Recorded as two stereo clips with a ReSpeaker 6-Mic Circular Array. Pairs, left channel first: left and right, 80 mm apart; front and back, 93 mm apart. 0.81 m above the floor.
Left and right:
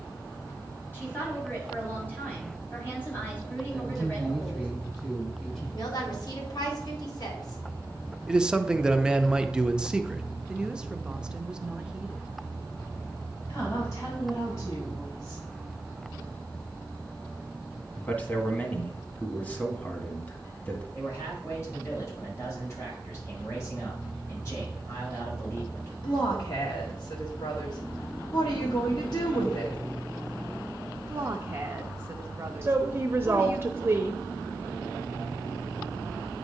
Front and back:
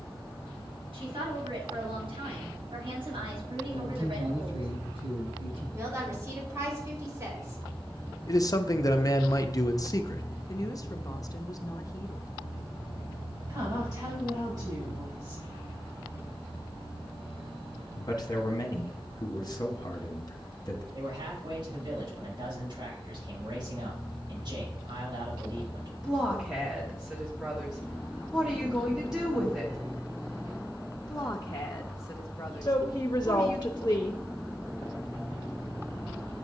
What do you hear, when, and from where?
0.9 s a woman speaking: 150° left, 4.5 m
3.7 s a man speaking: 175° left, 4.5 m
5.7 s a woman speaking: 120° left, 3.5 m
8.3 s a man speaking: 15° right, 0.6 m
10.5 s a woman speaking: 20° right, 0.8 m
13.5 s a woman speaking: 140° left, 4 m
18.0 s a man speaking: 25° left, 1.4 m
20.9 s a man speaking: 140° left, 5 m
26.0 s a woman speaking: 100° left, 1.7 m
31.1 s a woman speaking: 45° right, 0.7 m
32.6 s a woman speaking: 45° right, 0.9 m